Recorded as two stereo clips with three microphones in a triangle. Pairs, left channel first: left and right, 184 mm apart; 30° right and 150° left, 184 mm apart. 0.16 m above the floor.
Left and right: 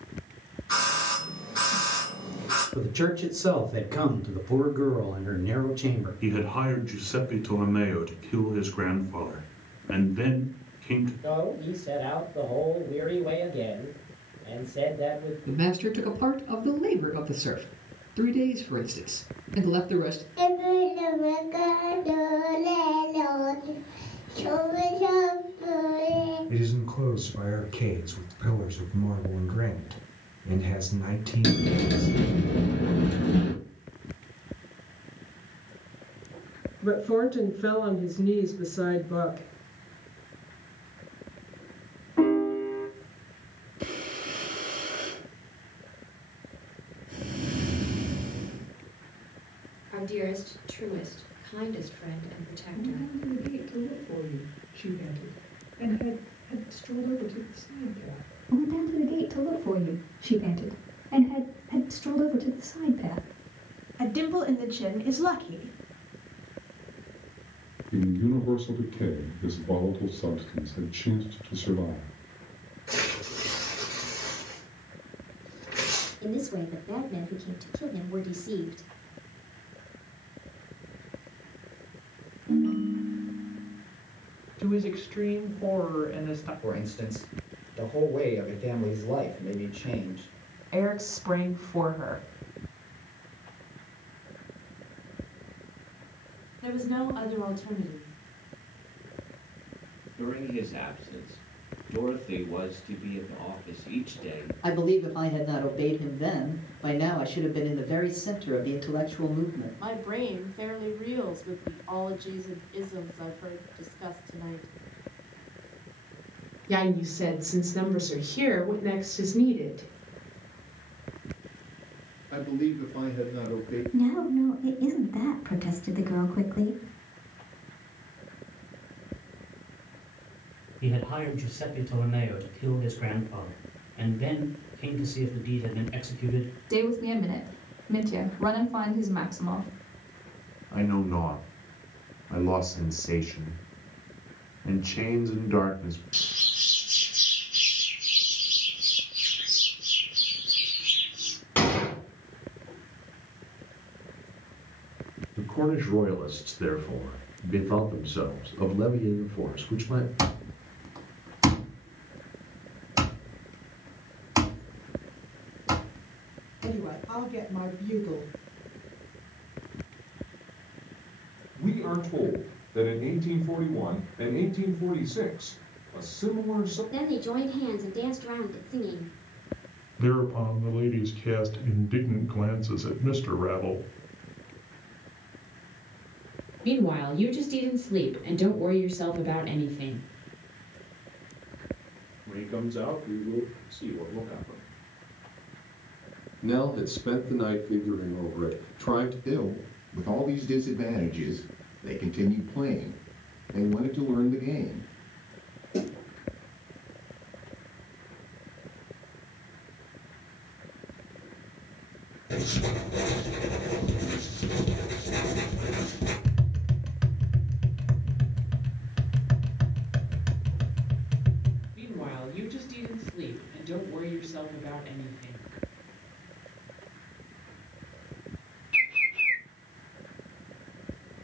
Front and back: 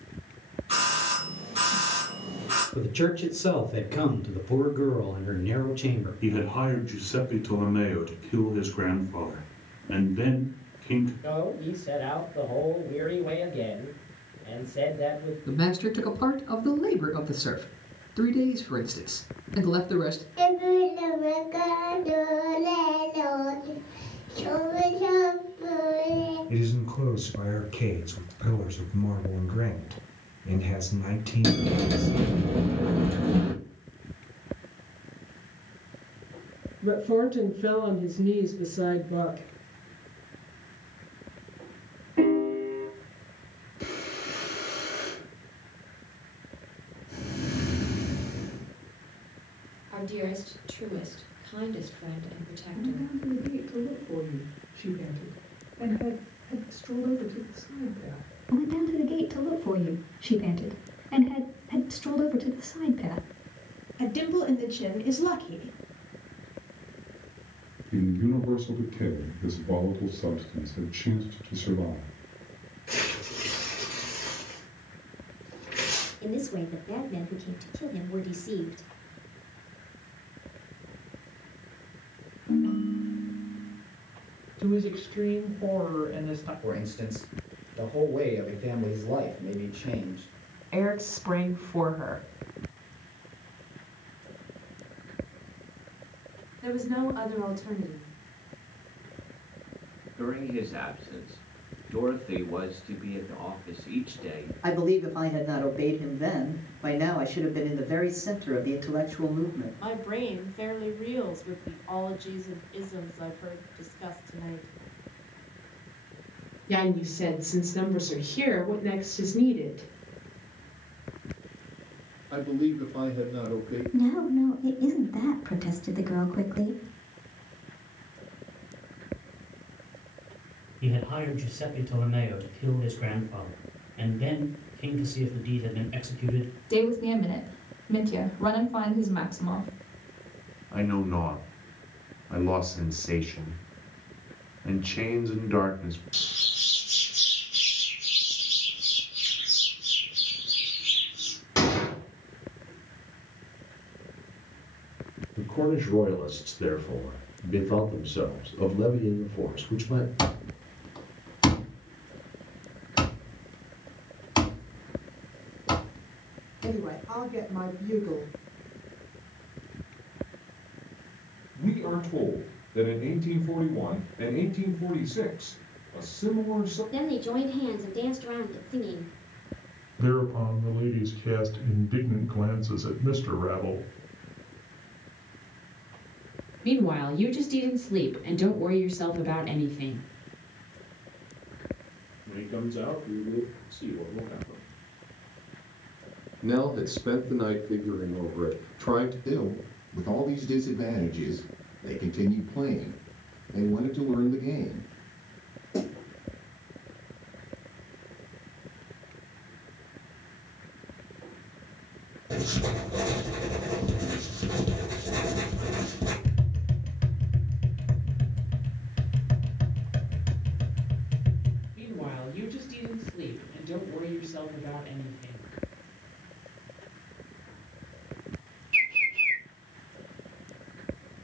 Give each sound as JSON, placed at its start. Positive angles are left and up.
{"t": 0.7, "sound": "a doorbell", "azimuth_deg": 140, "distance_m": 2.5}
{"t": 2.8, "sound": "a man speaking", "azimuth_deg": -35, "distance_m": 1.6}
{"t": 6.2, "sound": "a man speaking", "azimuth_deg": -5, "distance_m": 1.9}
{"t": 11.2, "sound": "a man speaking", "azimuth_deg": -30, "distance_m": 3.0}
{"t": 15.5, "sound": "a man speaking", "azimuth_deg": -80, "distance_m": 1.3}
{"t": 20.4, "sound": "singing", "azimuth_deg": 30, "distance_m": 2.0}
{"t": 26.5, "sound": "a man speaking", "azimuth_deg": -45, "distance_m": 1.7}
{"t": 31.4, "sound": "a bell", "azimuth_deg": 95, "distance_m": 1.1}
{"t": 36.8, "sound": "a woman speaking", "azimuth_deg": 165, "distance_m": 2.5}
{"t": 42.2, "sound": "a piano", "azimuth_deg": 155, "distance_m": 0.9}
{"t": 43.8, "sound": "breathing", "azimuth_deg": -50, "distance_m": 0.6}
{"t": 49.9, "sound": "a woman speaking", "azimuth_deg": 100, "distance_m": 2.0}
{"t": 52.8, "sound": "a woman speaking", "azimuth_deg": 80, "distance_m": 2.0}
{"t": 58.5, "sound": "a woman speaking", "azimuth_deg": -110, "distance_m": 1.6}
{"t": 64.0, "sound": "a woman speaking", "azimuth_deg": -15, "distance_m": 1.4}
{"t": 67.9, "sound": "a man speaking", "azimuth_deg": 140, "distance_m": 2.5}
{"t": 72.9, "sound": "tearing paper", "azimuth_deg": -20, "distance_m": 2.5}
{"t": 76.2, "sound": "a woman speaking", "azimuth_deg": -35, "distance_m": 1.3}
{"t": 82.5, "sound": "a ringtone", "azimuth_deg": -45, "distance_m": 1.4}
{"t": 84.6, "sound": "a woman speaking", "azimuth_deg": 175, "distance_m": 1.3}
{"t": 86.6, "sound": "a man speaking", "azimuth_deg": 135, "distance_m": 2.5}
{"t": 90.7, "sound": "a woman speaking", "azimuth_deg": -145, "distance_m": 1.1}
{"t": 96.6, "sound": "a woman speaking", "azimuth_deg": 110, "distance_m": 1.6}
{"t": 100.2, "sound": "a man speaking", "azimuth_deg": 70, "distance_m": 1.7}
{"t": 104.6, "sound": "a man speaking", "azimuth_deg": 95, "distance_m": 1.5}
{"t": 109.8, "sound": "a woman speaking", "azimuth_deg": -45, "distance_m": 1.2}
{"t": 116.7, "sound": "a woman speaking", "azimuth_deg": -20, "distance_m": 2.5}
{"t": 122.3, "sound": "a man speaking", "azimuth_deg": 95, "distance_m": 1.8}
{"t": 123.9, "sound": "a woman speaking", "azimuth_deg": 20, "distance_m": 1.2}
{"t": 130.8, "sound": "a man speaking", "azimuth_deg": 110, "distance_m": 3.5}
{"t": 136.7, "sound": "a woman speaking", "azimuth_deg": -45, "distance_m": 1.3}
{"t": 140.7, "sound": "a man speaking", "azimuth_deg": 40, "distance_m": 1.2}
{"t": 146.1, "sound": "a bird", "azimuth_deg": -65, "distance_m": 1.7}
{"t": 151.6, "sound": "a gunshot", "azimuth_deg": 20, "distance_m": 1.4}
{"t": 155.4, "sound": "a man speaking", "azimuth_deg": -15, "distance_m": 1.9}
{"t": 160.2, "sound": "an alarm clock", "azimuth_deg": -50, "distance_m": 0.6}
{"t": 166.6, "sound": "a woman speaking", "azimuth_deg": 90, "distance_m": 1.6}
{"t": 171.6, "sound": "a man speaking", "azimuth_deg": -25, "distance_m": 2.5}
{"t": 176.9, "sound": "a woman speaking", "azimuth_deg": 25, "distance_m": 2.0}
{"t": 180.0, "sound": "a man speaking", "azimuth_deg": 180, "distance_m": 1.4}
{"t": 186.6, "sound": "a woman speaking", "azimuth_deg": -35, "distance_m": 3.0}
{"t": 192.2, "sound": "a man speaking", "azimuth_deg": -5, "distance_m": 2.5}
{"t": 196.4, "sound": "a man speaking", "azimuth_deg": 110, "distance_m": 1.1}
{"t": 199.2, "sound": "a man speaking", "azimuth_deg": -20, "distance_m": 1.2}
{"t": 205.7, "sound": "a snare drum", "azimuth_deg": 40, "distance_m": 1.2}
{"t": 212.3, "sound": "writing", "azimuth_deg": 85, "distance_m": 1.9}
{"t": 216.2, "sound": "tapping", "azimuth_deg": -5, "distance_m": 0.8}
{"t": 221.8, "sound": "a woman speaking", "azimuth_deg": 0, "distance_m": 3.5}
{"t": 228.7, "sound": "a bird", "azimuth_deg": -170, "distance_m": 0.6}